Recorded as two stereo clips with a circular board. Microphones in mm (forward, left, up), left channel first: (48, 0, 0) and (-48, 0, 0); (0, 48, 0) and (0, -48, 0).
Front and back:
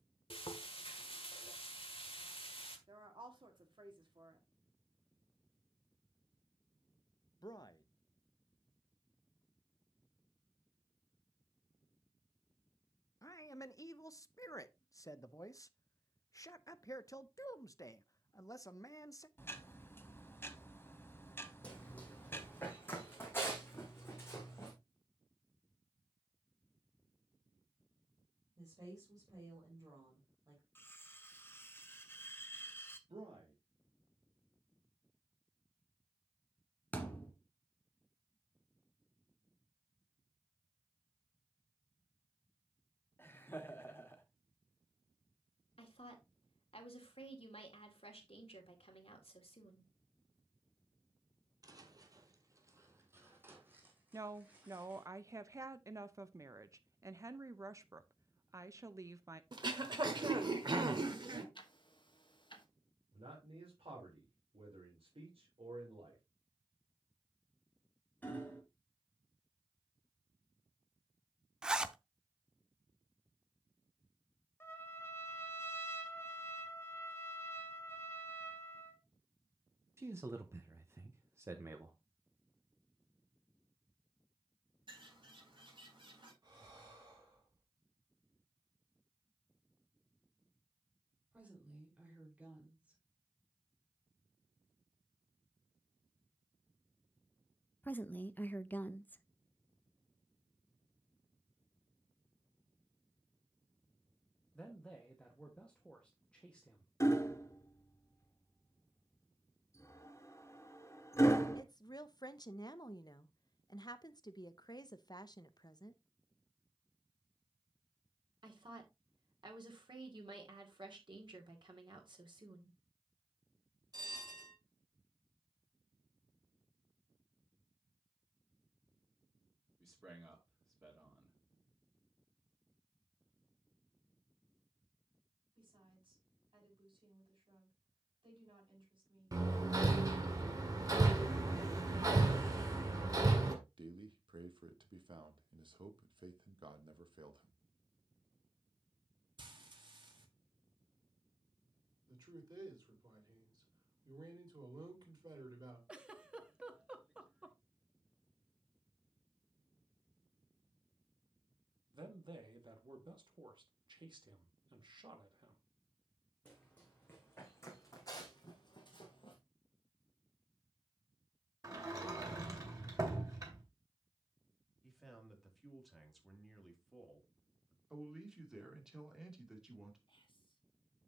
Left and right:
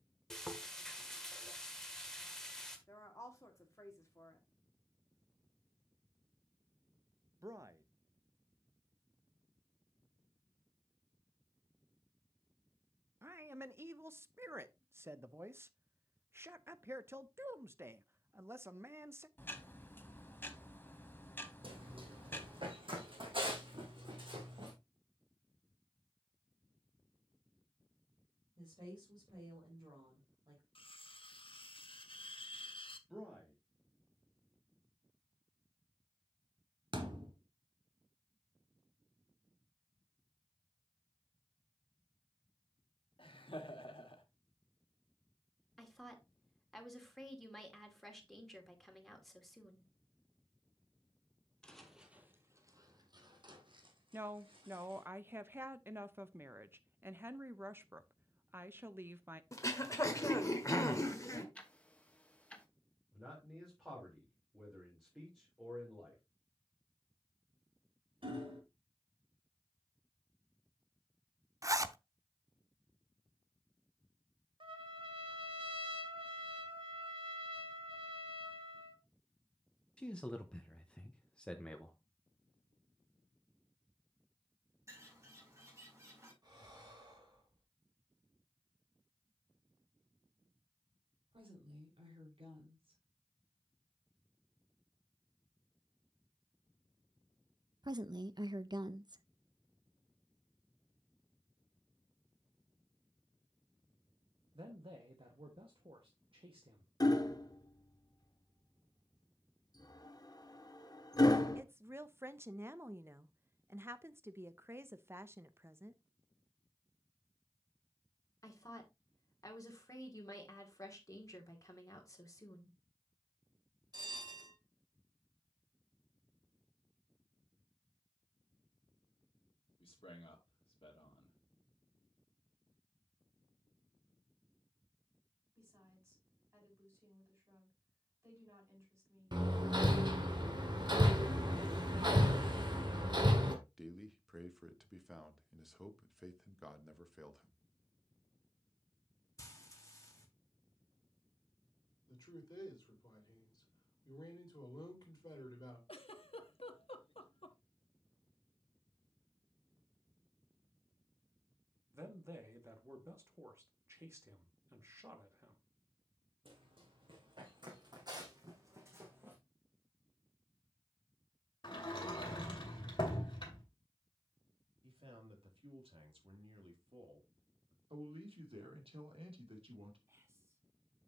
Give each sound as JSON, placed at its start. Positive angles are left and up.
{"t": 0.3, "sound": "frying", "azimuth_deg": 5, "distance_m": 1.3}
{"t": 2.9, "sound": "a woman speaking", "azimuth_deg": 150, "distance_m": 1.9}
{"t": 7.4, "sound": "a man speaking", "azimuth_deg": -40, "distance_m": 0.6}
{"t": 13.2, "sound": "a man speaking", "azimuth_deg": -35, "distance_m": 0.5}
{"t": 19.4, "sound": "ticking", "azimuth_deg": 45, "distance_m": 0.9}
{"t": 21.6, "sound": "running footsteps", "azimuth_deg": -75, "distance_m": 2.5}
{"t": 28.6, "sound": "a woman speaking", "azimuth_deg": -130, "distance_m": 3.5}
{"t": 30.8, "sound": "cutlery clinking", "azimuth_deg": 65, "distance_m": 0.7}
{"t": 33.1, "sound": "a man speaking", "azimuth_deg": -170, "distance_m": 2.0}
{"t": 36.9, "sound": "a thud", "azimuth_deg": -70, "distance_m": 1.5}
{"t": 43.2, "sound": "laughter", "azimuth_deg": 65, "distance_m": 1.5}
{"t": 45.8, "sound": "a woman speaking", "azimuth_deg": 5, "distance_m": 2.0}
{"t": 51.6, "sound": "footsteps", "azimuth_deg": 165, "distance_m": 1.2}
{"t": 54.1, "sound": "a woman speaking", "azimuth_deg": -145, "distance_m": 0.6}
{"t": 59.5, "sound": "throat clearing", "azimuth_deg": 145, "distance_m": 1.3}
{"t": 61.5, "sound": "ticking", "azimuth_deg": 15, "distance_m": 1.0}
{"t": 63.1, "sound": "a man speaking", "azimuth_deg": -165, "distance_m": 3.5}
{"t": 68.2, "sound": "hammering", "azimuth_deg": -70, "distance_m": 2.5}
{"t": 71.6, "sound": "a zipper", "azimuth_deg": -105, "distance_m": 0.6}
{"t": 74.6, "sound": "a trumpet", "azimuth_deg": -65, "distance_m": 1.1}
{"t": 80.0, "sound": "a man speaking", "azimuth_deg": 160, "distance_m": 0.8}
{"t": 84.9, "sound": "a bird", "azimuth_deg": -145, "distance_m": 5.5}
{"t": 86.4, "sound": "breathing", "azimuth_deg": -135, "distance_m": 4.5}
{"t": 91.3, "sound": "a woman speaking", "azimuth_deg": -105, "distance_m": 4.0}
{"t": 97.8, "sound": "a woman speaking", "azimuth_deg": -65, "distance_m": 0.6}
{"t": 104.5, "sound": "a man speaking", "azimuth_deg": -80, "distance_m": 1.3}
{"t": 107.0, "sound": "hammering", "azimuth_deg": 55, "distance_m": 0.8}
{"t": 111.5, "sound": "a woman speaking", "azimuth_deg": -30, "distance_m": 0.6}
{"t": 118.4, "sound": "a woman speaking", "azimuth_deg": 145, "distance_m": 2.0}
{"t": 123.9, "sound": "a bell", "azimuth_deg": -135, "distance_m": 3.0}
{"t": 129.8, "sound": "a man speaking", "azimuth_deg": 120, "distance_m": 1.5}
{"t": 135.6, "sound": "a woman speaking", "azimuth_deg": -150, "distance_m": 6.0}
{"t": 139.3, "sound": "hammering", "azimuth_deg": -130, "distance_m": 1.7}
{"t": 143.8, "sound": "a man speaking", "azimuth_deg": -175, "distance_m": 1.1}
{"t": 149.4, "sound": "frying", "azimuth_deg": 145, "distance_m": 1.5}
{"t": 152.1, "sound": "a man speaking", "azimuth_deg": 140, "distance_m": 3.0}
{"t": 155.9, "sound": "a giggle", "azimuth_deg": 100, "distance_m": 0.9}
{"t": 161.9, "sound": "a man speaking", "azimuth_deg": -150, "distance_m": 1.7}
{"t": 166.4, "sound": "running footsteps", "azimuth_deg": -75, "distance_m": 3.0}
{"t": 171.6, "sound": "a sliding door", "azimuth_deg": 130, "distance_m": 2.5}
{"t": 174.8, "sound": "a man speaking", "azimuth_deg": -90, "distance_m": 2.5}
{"t": 177.9, "sound": "a man speaking", "azimuth_deg": -95, "distance_m": 2.5}
{"t": 180.1, "sound": "whispering", "azimuth_deg": -30, "distance_m": 1.5}